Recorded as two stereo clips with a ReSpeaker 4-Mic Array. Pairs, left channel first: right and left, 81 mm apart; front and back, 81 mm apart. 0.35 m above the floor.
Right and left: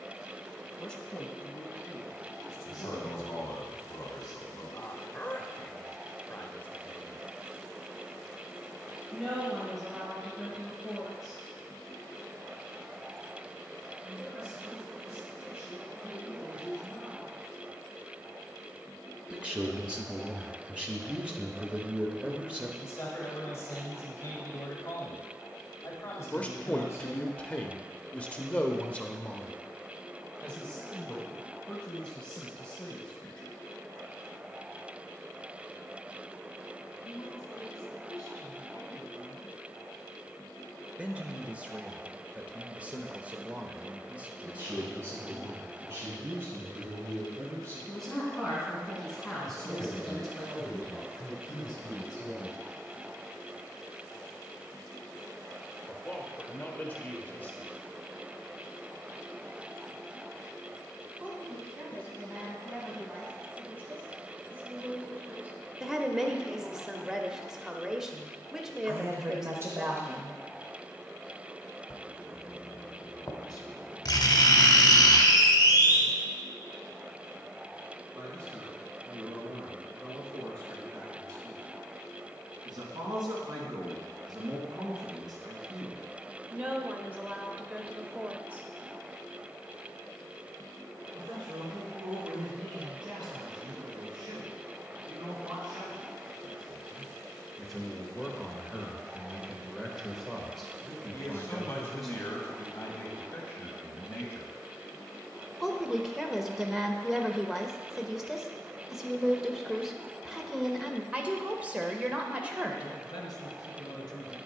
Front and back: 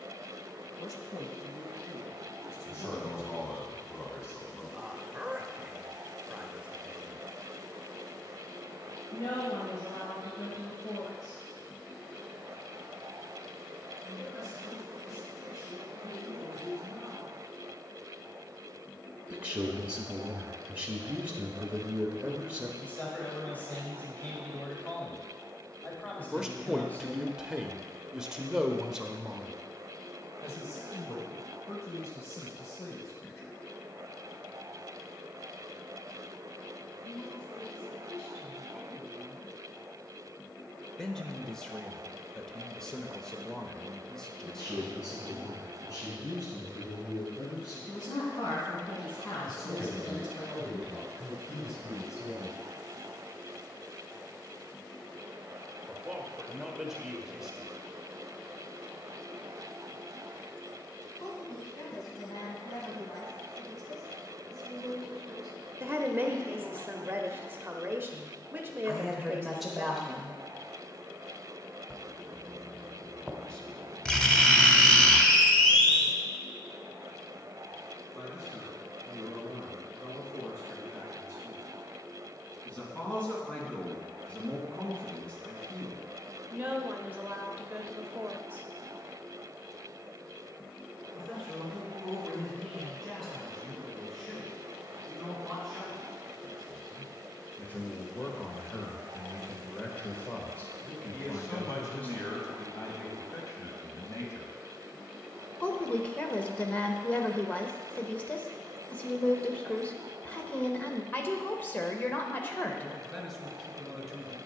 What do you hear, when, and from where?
0.8 s a man speaking: 10° right, 1.2 m; by 3.6 s 45° right, 3 m
2.6 s a man speaking: 55° right, 3.5 m
4.7 s a man speaking: 120° right, 1.0 m
9.1 s a woman speaking: 5° left, 2 m
14.0 s a man speaking: 40° right, 4 m
19.3 s a man speaking: 145° left, 0.9 m
22.8 s a man speaking: 60° right, 1.6 m
26.3 s a man speaking: 120° right, 0.8 m
30.4 s a man speaking: 20° right, 1.1 m
37.0 s a woman speaking: 60° right, 2.5 m
41.0 s a man speaking: 65° left, 0.9 m
44.4 s a man speaking: 40° left, 4.5 m
47.9 s a woman speaking: 5° right, 4 m
49.5 s a man speaking: 50° right, 3.5 m
55.9 s a man speaking: 105° right, 1.2 m
61.2 s a woman speaking: 25° left, 3 m
65.8 s a woman speaking: 165° left, 0.9 m
68.8 s a woman speaking: 95° left, 1.0 m
71.9 s writing: 80° right, 1.3 m
78.1 s a man speaking: 50° left, 4.5 m
82.7 s a man speaking: 75° left, 3 m
86.5 s a woman speaking: 140° left, 1.0 m
91.1 s a man speaking: 80° left, 3 m
97.6 s a man speaking: straight ahead, 1.2 m
101.1 s a man speaking: 35° right, 1.9 m
105.6 s a woman speaking: 15° left, 0.9 m
111.1 s a woman speaking: 35° left, 1.0 m
112.8 s a man speaking: 85° right, 2 m